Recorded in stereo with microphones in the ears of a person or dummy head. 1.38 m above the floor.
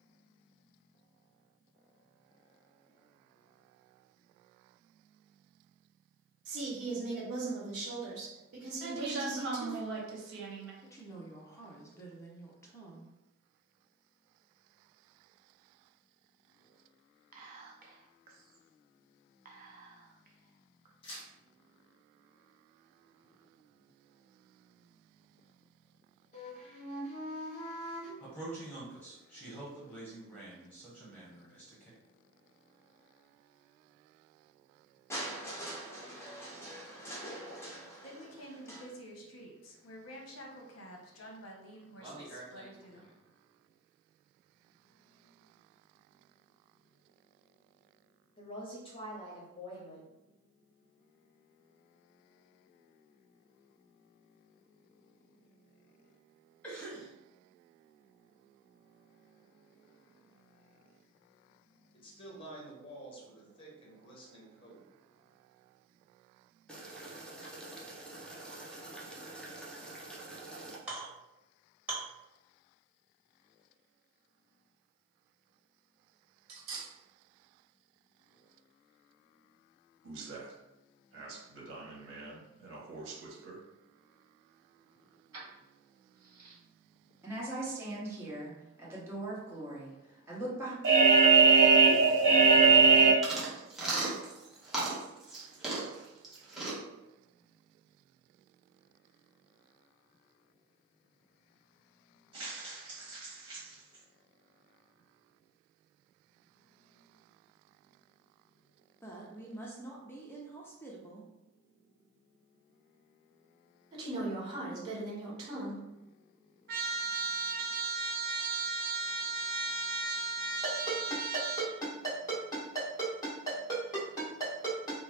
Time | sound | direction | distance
6.5 | a woman speaking | 70° right (ahead or behind) | 1.1 m
8.8 | a woman speaking | 70° right (ahead or behind) | 1.1 m
10.8 | a woman speaking | 15° left (ahead or behind) | 0.7 m
17.3 | whispering | 40° right (ahead or behind) | 0.6 m
21.0 | tearing paper | 25° left (ahead or behind) | 0.9 m
26.3 | a flute | 30° left (ahead or behind) | 1.5 m
28.2 | a man speaking | 15° left (ahead or behind) | 1.1 m
35.1 | crushing | 20° left (ahead or behind) | 0.5 m
38.0 | a woman speaking | 75° left (ahead or behind) | 0.6 m
42.0 | a man speaking | 20° right (ahead or behind) | 1.8 m
48.4 | a woman speaking | 30° left (ahead or behind) | 0.7 m
56.6 | a cough | 15° left (ahead or behind) | 1.1 m
61.9 | a man speaking | 25° left (ahead or behind) | 1.0 m
66.7 | boiling | centre (ahead or behind) | 0.6 m
70.9 | a clink | 15° right (ahead or behind) | 1.6 m
76.5 | cutlery clinking | 50° right (ahead or behind) | 1.3 m
80.0 | a man speaking | 85° right | 1.1 m
85.3 | keys jangling | 25° right (ahead or behind) | 1.8 m
87.2 | a woman speaking | 20° right (ahead or behind) | 1.2 m
90.8 | an alarm | 65° right (ahead or behind) | 1.1 m
93.2 | chewing | 5° right (ahead or behind) | 0.9 m
102.3 | crumpling | 25° right (ahead or behind) | 1.0 m
109.0 | a woman speaking | 15° left (ahead or behind) | 0.5 m
113.9 | a woman speaking | 30° right (ahead or behind) | 1.7 m
116.7 | a trumpet | 45° right (ahead or behind) | 0.5 m
120.6 | a ringtone | 15° left (ahead or behind) | 1.5 m